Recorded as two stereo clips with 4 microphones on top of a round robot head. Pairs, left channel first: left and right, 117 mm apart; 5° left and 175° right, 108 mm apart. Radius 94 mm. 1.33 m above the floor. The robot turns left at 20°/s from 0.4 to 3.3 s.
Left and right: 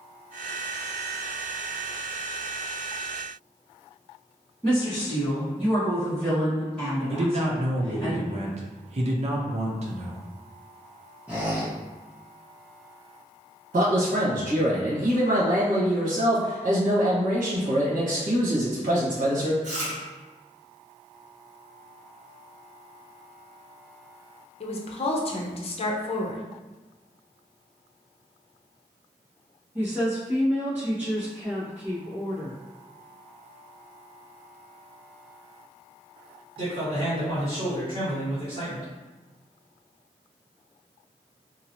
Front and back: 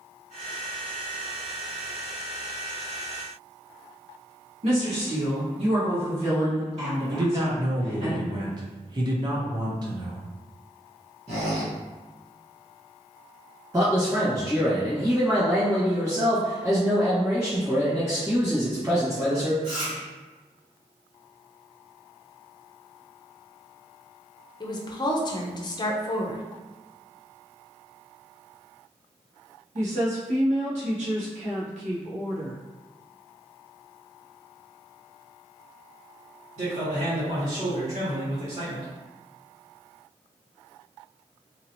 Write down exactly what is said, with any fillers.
Mister Steele, you are both a villain and a He did not know where and he went. He did not want to know. Thoughtless friends jeer at it, and even my landlady herself has no admiration for it and excuses its presence by the servant. It was Paul's turn to start forward. He says female teachers can't keep order. Dick felt the hand on his shoulder trembling with excitement.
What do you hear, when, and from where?
4.6 s a woman speaking: 170° left, 1.3 m
7.1 s a man speaking: 120° right, 0.7 m
11.3 s a squeak: 170° right, 1.0 m
13.7 s a man speaking: 105° right, 1.3 m
19.6 s chewing: 115° right, 1.0 m
24.6 s a woman speaking: 55° left, 0.6 m
29.8 s a woman speaking: 165° right, 1.0 m
36.6 s a man speaking: 145° right, 1.5 m